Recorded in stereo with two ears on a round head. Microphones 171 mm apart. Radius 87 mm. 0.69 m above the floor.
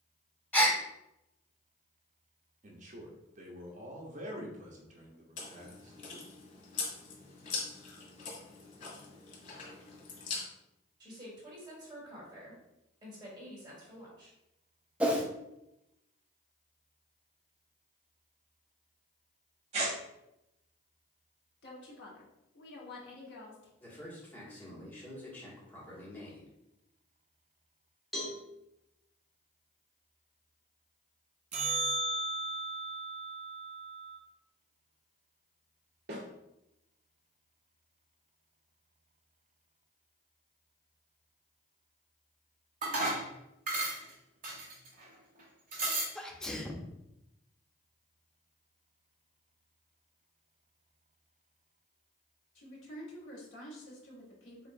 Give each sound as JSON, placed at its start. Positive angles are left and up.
{"t": 0.5, "sound": "a gasp", "side_deg": 10, "distance_m": 0.8}
{"t": 2.6, "sound": "a man speaking", "side_deg": -40, "distance_m": 1.0}
{"t": 5.4, "sound": "chewing", "side_deg": 45, "distance_m": 2.0}
{"t": 11.0, "sound": "a woman speaking", "side_deg": -25, "distance_m": 2.0}
{"t": 15.0, "sound": "a whoosh", "side_deg": -5, "distance_m": 0.6}
{"t": 19.7, "sound": "tearing paper", "side_deg": -35, "distance_m": 1.8}
{"t": 21.6, "sound": "a woman speaking", "side_deg": 55, "distance_m": 1.4}
{"t": 23.8, "sound": "a man speaking", "side_deg": 10, "distance_m": 1.4}
{"t": 28.1, "sound": "a cowbell", "side_deg": 0, "distance_m": 1.3}
{"t": 31.5, "sound": "a bell", "side_deg": -35, "distance_m": 1.0}
{"t": 36.1, "sound": "a snare drum", "side_deg": -60, "distance_m": 2.0}
{"t": 42.8, "sound": "dishes clattering", "side_deg": -45, "distance_m": 1.9}
{"t": 46.1, "sound": "a sneeze", "side_deg": 5, "distance_m": 0.6}
{"t": 52.5, "sound": "a woman speaking", "side_deg": 70, "distance_m": 1.7}